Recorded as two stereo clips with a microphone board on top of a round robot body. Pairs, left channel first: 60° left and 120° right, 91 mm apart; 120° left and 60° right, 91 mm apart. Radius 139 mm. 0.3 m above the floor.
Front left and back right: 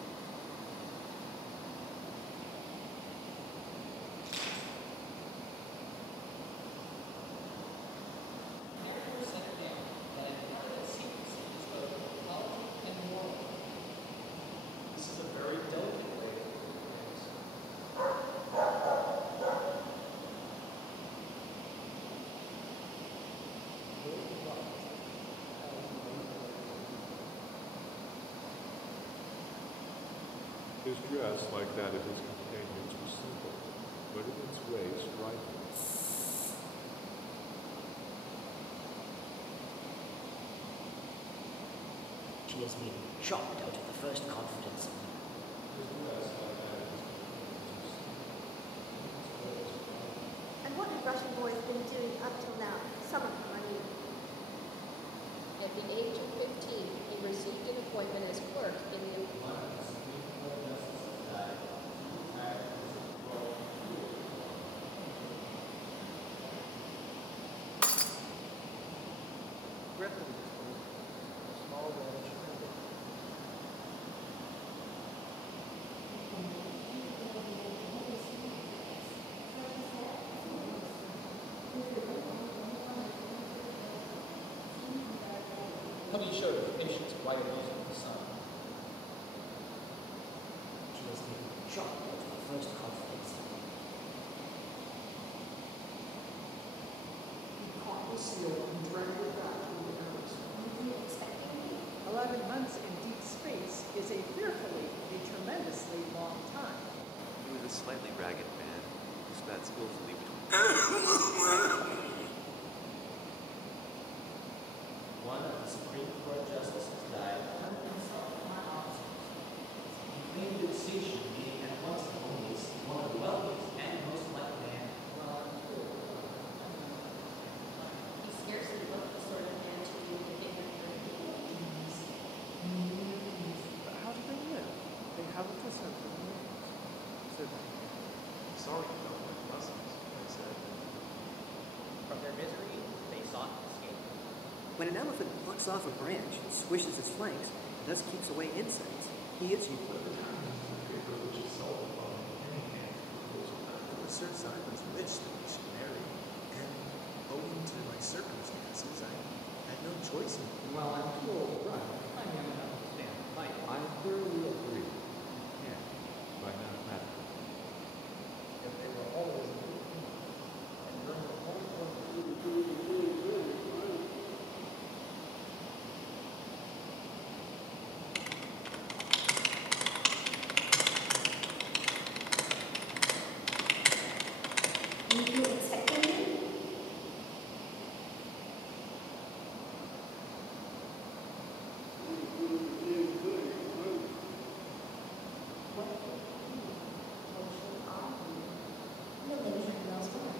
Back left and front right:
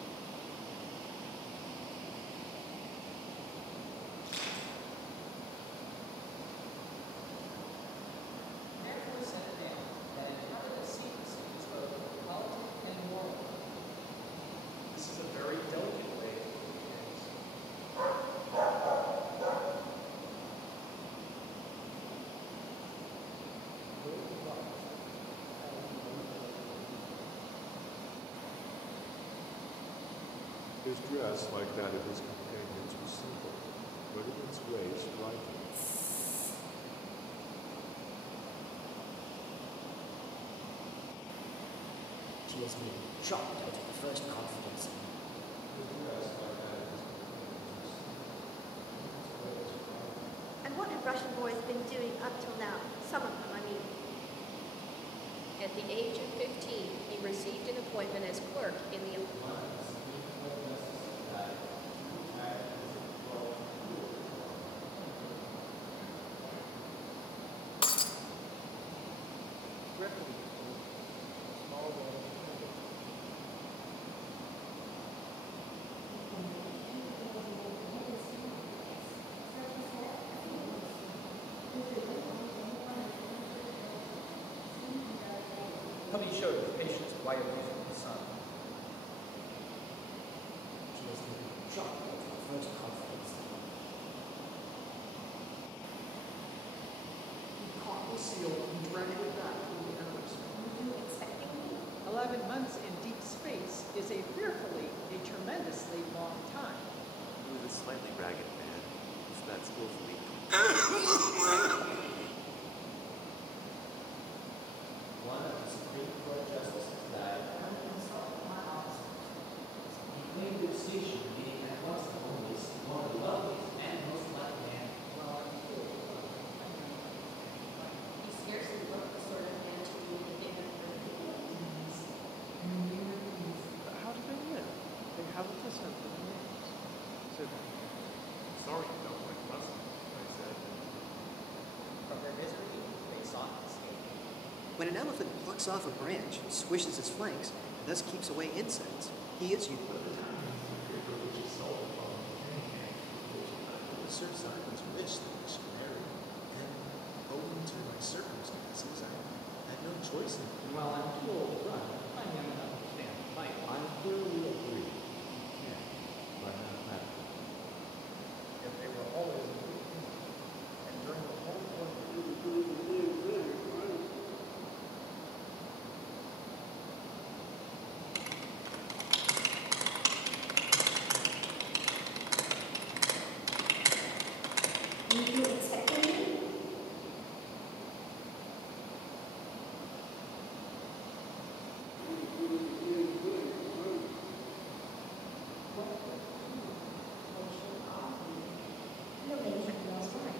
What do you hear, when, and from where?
4.2 s crushing: straight behind, 6 m
8.8 s a man speaking: 70° left, 3 m
14.9 s a man speaking: 80° left, 2.5 m
17.9 s a dog barking: 105° right, 3.5 m
24.0 s a man speaking: 25° right, 1.7 m
30.8 s a man speaking: 115° left, 1.1 m
35.7 s a hiss: 55° left, 2 m
42.5 s a man speaking: 135° left, 1.3 m
45.7 s a man speaking: 85° left, 4 m
50.6 s a woman speaking: 155° right, 1.5 m
55.6 s a woman speaking: 30° left, 1.5 m
59.3 s a man speaking: 100° right, 5 m
63.1 s a man speaking: 175° left, 2.5 m
67.8 s breaking glass: 135° left, 0.7 m
70.0 s a man speaking: 35° right, 1.2 m
76.1 s a woman speaking: 175° right, 5 m
82.6 s a woman speaking: 160° right, 5.5 m
86.1 s a man speaking: 60° left, 2 m
90.9 s a man speaking: 35° right, 1.7 m
97.6 s a woman speaking: 140° right, 1.9 m
100.5 s a woman speaking: 170° right, 2.5 m
102.1 s a woman speaking: 165° right, 1.0 m
107.4 s a man speaking: 160° left, 1.1 m
110.5 s a cough: 10° left, 1.1 m
115.2 s a man speaking: 155° left, 3 m
117.6 s a man speaking: 105° right, 4 m
120.1 s a man speaking: 150° left, 3.5 m
125.0 s a man speaking: 110° right, 1.9 m
128.2 s a woman speaking: 90° right, 3 m
131.2 s a woman speaking: 165° right, 3 m
133.8 s a woman speaking: 120° right, 0.9 m
138.5 s a man speaking: 65° left, 1.8 m
142.1 s a man speaking: 165° left, 1.6 m
144.8 s a man speaking: 20° left, 0.9 m
149.9 s a man speaking: 100° right, 3.5 m
153.9 s a man speaking: 110° left, 1.2 m
160.6 s a man speaking: 175° right, 1.8 m
163.7 s a man speaking: 125° left, 1.1 m
168.6 s a man speaking: 15° left, 2 m
172.1 s a man speaking: 70° left, 1.0 m
178.2 s writing: 20° right, 1.3 m
185.1 s a woman speaking: 130° left, 3.5 m
192.0 s a man speaking: 160° left, 1.1 m
195.7 s a woman speaking: 125° left, 2.5 m
199.2 s a woman speaking: 140° right, 2.5 m